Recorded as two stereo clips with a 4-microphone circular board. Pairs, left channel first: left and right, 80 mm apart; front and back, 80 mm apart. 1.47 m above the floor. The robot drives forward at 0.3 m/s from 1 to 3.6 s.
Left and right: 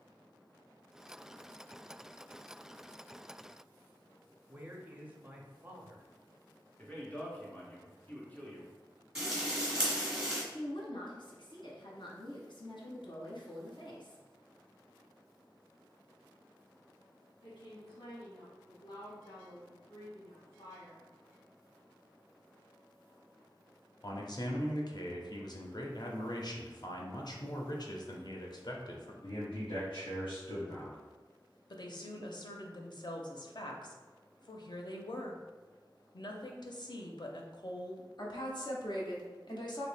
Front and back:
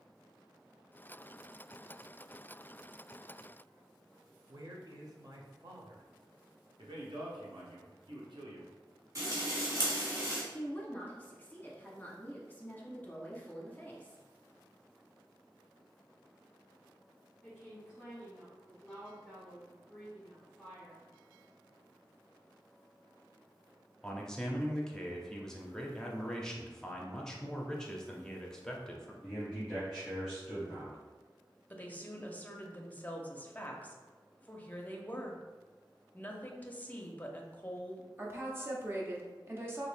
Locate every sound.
4.5 s a man speaking: 155° right, 0.6 m
6.8 s a man speaking: 165° left, 0.9 m
9.2 s frying: 165° right, 1.8 m
10.5 s a woman speaking: 70° left, 0.9 m
17.4 s a woman speaking: 90° left, 1.2 m
24.0 s a man speaking: 85° left, 0.6 m
29.2 s a man speaking: 95° left, 1.2 m
31.7 s a woman speaking: 70° left, 0.5 m
38.2 s a woman speaking: 115° left, 0.8 m